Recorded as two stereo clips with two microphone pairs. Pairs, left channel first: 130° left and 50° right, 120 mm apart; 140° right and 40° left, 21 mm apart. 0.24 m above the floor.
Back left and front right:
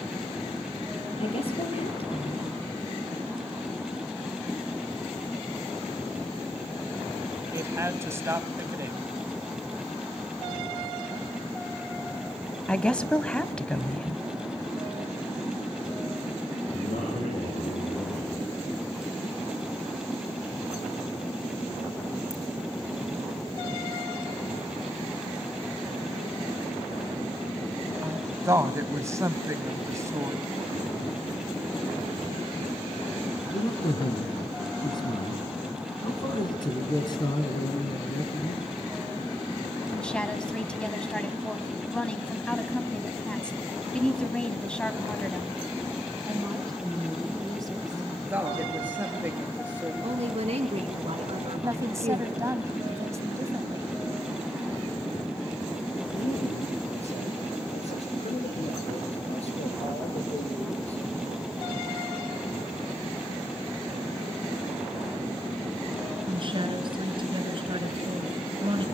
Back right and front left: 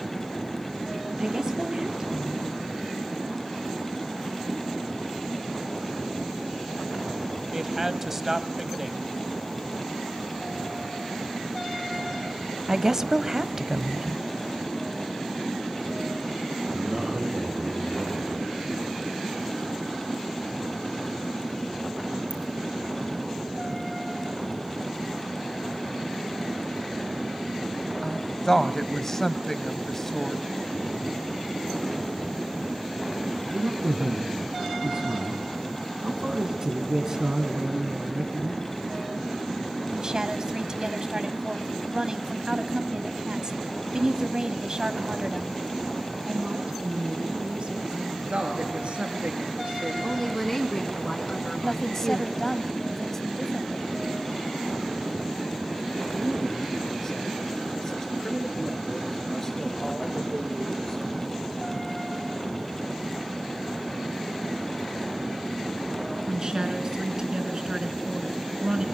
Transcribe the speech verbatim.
I guess we'll It had to stop picketing. I guess we'll have to go in. I thought it was something of the sort. How far is it to the good start? Shadows three together started forth, running from out a company that passed, beneath the reign of the sharp martyrdom. And thought it was something of the sort. Only when angry with the light. Nothing said or done could convince him differently. Shadows three together started forth, running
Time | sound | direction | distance
1.2 | a woman speaking | 95° left | 6 m
7.5 | a woman speaking | 5° right | 1.5 m
12.7 | a woman speaking | 60° left | 1.2 m
16.7 | a man speaking | 100° left | 7.5 m
22.3 | a ringtone | 45° left | 6.5 m
28.0 | a woman speaking | 85° right | 1.3 m
33.5 | a man speaking | 90° left | 3 m
39.9 | a woman speaking | 55° left | 1.8 m
46.3 | a woman speaking | 50° left | 6.5 m
47.9 | a woman speaking | 25° left | 4.5 m
50.0 | a woman speaking | 80° right | 2.5 m
51.6 | a woman speaking | 90° right | 1.1 m
56.1 | a man speaking | 155° left | 3.5 m
66.3 | a woman speaking | 10° right | 3 m